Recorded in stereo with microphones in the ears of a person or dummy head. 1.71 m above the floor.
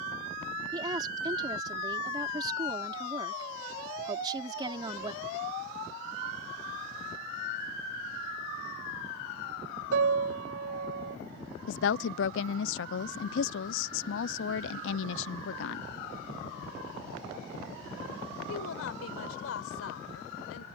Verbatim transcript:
He asked interestedly about her school and her work. Hoped she was getting on well. His belt had broken in his struggles, and pistols, small sword, and ammunition were gone.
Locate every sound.
0.7 s a woman speaking: 25° right (ahead or behind)
9.9 s a piano: 85° right
11.7 s a woman speaking: 70° left (ahead or behind)
18.5 s a woman speaking: 85° left